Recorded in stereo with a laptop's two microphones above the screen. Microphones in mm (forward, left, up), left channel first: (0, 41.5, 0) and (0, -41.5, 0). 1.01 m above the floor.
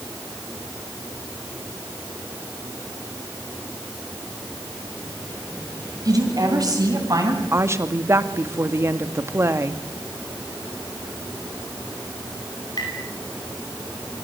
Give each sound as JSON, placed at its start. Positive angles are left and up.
{"t": 6.0, "sound": "a woman speaking", "side_deg": -50, "distance_m": 8.0}
{"t": 7.5, "sound": "a woman speaking", "side_deg": -35, "distance_m": 2.0}
{"t": 12.8, "sound": "tapping", "side_deg": 55, "distance_m": 9.0}